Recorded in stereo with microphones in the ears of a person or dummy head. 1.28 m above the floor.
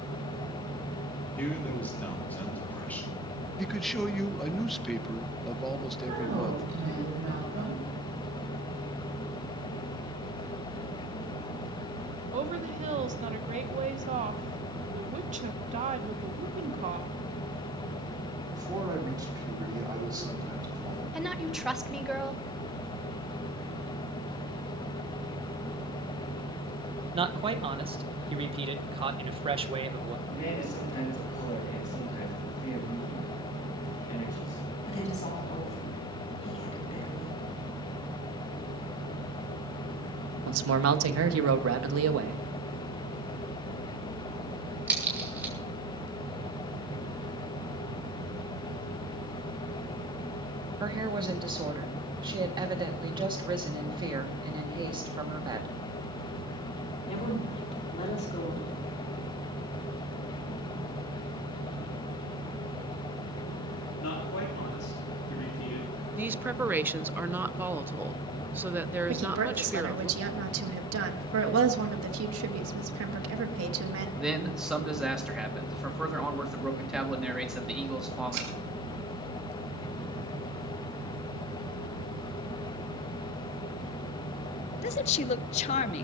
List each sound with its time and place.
1.4 s a man speaking: 15° left (ahead or behind), 3 m
3.6 s a man speaking: centre (ahead or behind), 1.0 m
6.1 s a woman speaking: 40° right (ahead or behind), 5.5 m
12.3 s a woman speaking: 35° right (ahead or behind), 1.1 m
18.5 s a man speaking: 15° right (ahead or behind), 3.5 m
21.1 s a woman speaking: 5° left (ahead or behind), 1.1 m
27.1 s a man speaking: 20° right (ahead or behind), 1.0 m
30.3 s a man speaking: 25° left (ahead or behind), 7 m
34.9 s a woman speaking: 40° left (ahead or behind), 7.5 m
40.5 s a man speaking: 85° right, 1.2 m
44.9 s a crack: 10° right (ahead or behind), 3.5 m
50.8 s a woman speaking: 20° right (ahead or behind), 1.7 m
57.0 s a woman speaking: 40° left (ahead or behind), 4 m
64.0 s a man speaking: 85° left, 3 m
66.2 s a woman speaking: 10° right (ahead or behind), 0.6 m
69.1 s a woman speaking: 80° right, 1.9 m
74.2 s a man speaking: 5° left (ahead or behind), 1.8 m
78.3 s a thud: 70° right (ahead or behind), 3 m
84.8 s a woman speaking: 35° left (ahead or behind), 0.6 m